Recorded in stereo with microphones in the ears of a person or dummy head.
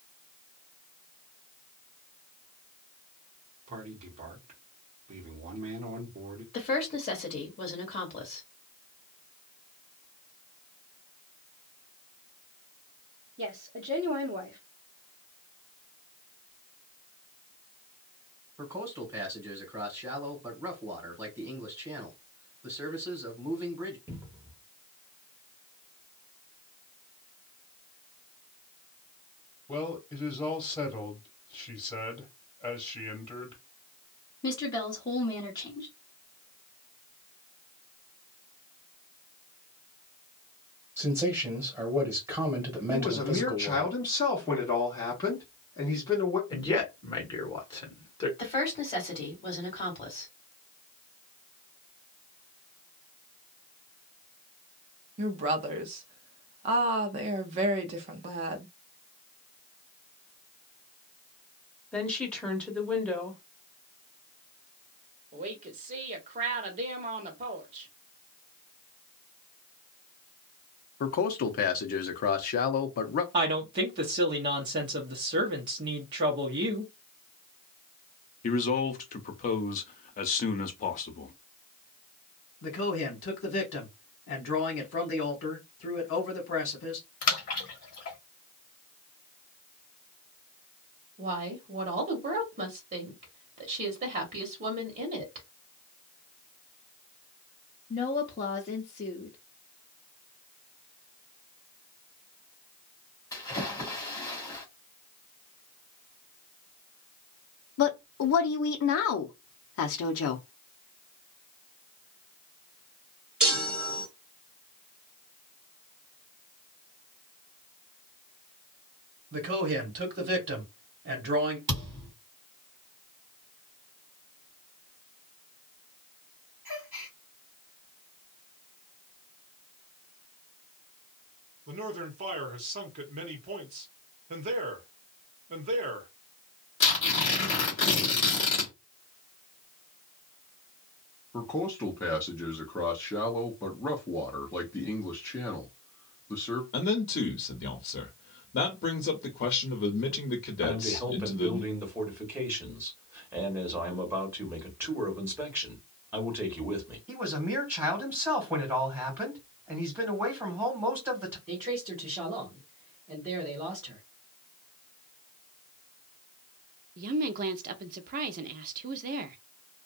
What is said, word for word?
Party debarked, leaving one man on board. The first necessity was an accomplice. Yes, a genuine wife. For coastal passages across shallow but rough water like the English Channel, the services of moving bridges. Well, it is all settled, she said, as she entered. Mister Bell's whole manner changed. Sensations are what is common to the mental and physical world. He was a mere child himself when it all happened, and he's been away. And yet, my dear Watson, there... The first necessity was an accomplice. Your brothers. Ah, they are very different, lad. Then she turned to the window. We could see a crowd of them on the porch. For coastal passages across shallow but rough... I don't think the silly nonsense of the servants need trouble you. He resolved to propose as soon as possible. The Kohen took the victim, and drawing it from the altar, threw it over the precipice. Why, what all the world must think, that she is the happiest woman in it. No applause ensued. But what do you eat now? Asked Ojo. The Kohen took the victim, and drawing... The northern fire has sunk at many points, and there, and there. For coastal passages across shallow but rough water like the English Channel, the surf... And then too, said the officer, that brings up the question of admitting the cadets and to help into in the... building the fortifications. And as I am about to make a tour of inspection, I will take you with me. He was a mere child himself when it all happened, and he's been away from home most of the time. They traced her to Chalon, and there they lost her. The young man glanced up in surprise and asked who was there.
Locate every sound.
3.7 s a man speaking: 40° right (ahead or behind), 0.9 m
6.5 s a woman speaking: 35° left (ahead or behind), 0.9 m
13.4 s a woman speaking: 35° right (ahead or behind), 0.9 m
18.6 s a man speaking: 15° right (ahead or behind), 1.7 m
24.1 s a cupboard door: 15° right (ahead or behind), 0.7 m
29.7 s a man speaking: 20° left (ahead or behind), 1.2 m
34.4 s a woman speaking: 20° left (ahead or behind), 0.9 m
41.0 s a man speaking: 10° right (ahead or behind), 1.5 m
42.9 s a man speaking: 15° left (ahead or behind), 1.1 m
46.5 s a man speaking: 25° left (ahead or behind), 1.2 m
48.4 s a woman speaking: 25° left (ahead or behind), 1.5 m
55.2 s a woman speaking: 35° right (ahead or behind), 0.5 m
61.9 s a woman speaking: centre (ahead or behind), 0.9 m
65.3 s a woman speaking: 45° right (ahead or behind), 0.9 m
71.0 s a man speaking: 45° left (ahead or behind), 0.6 m
73.3 s a woman speaking: 30° right (ahead or behind), 0.8 m
78.4 s a man speaking: 40° left (ahead or behind), 0.7 m
82.6 s a man speaking: 60° left (ahead or behind), 1.2 m
87.2 s a splash: 45° left (ahead or behind), 1.3 m
91.2 s a woman speaking: 45° right (ahead or behind), 1.1 m
97.9 s a woman speaking: 30° left (ahead or behind), 0.7 m
103.3 s a splash: 15° left (ahead or behind), 1.5 m
107.8 s a woman speaking: 70° left (ahead or behind), 0.5 m
113.4 s a chime: 5° right (ahead or behind), 1.9 m
119.3 s a man speaking: 60° right (ahead or behind), 1.2 m
121.7 s a thud: 30° right (ahead or behind), 1.6 m
126.7 s a gasp: 10° right (ahead or behind), 1.8 m
131.7 s a man speaking: 40° right (ahead or behind), 0.9 m
136.8 s tearing paper: 30° left (ahead or behind), 1.2 m
141.3 s a man speaking: 10° left (ahead or behind), 0.6 m
146.7 s a man speaking: 45° left (ahead or behind), 0.7 m
150.6 s a man speaking: 10° right (ahead or behind), 1.2 m
157.1 s a man speaking: 10° right (ahead or behind), 1.7 m
161.5 s a man speaking: 25° right (ahead or behind), 1.3 m
167.0 s a woman speaking: 50° right (ahead or behind), 0.5 m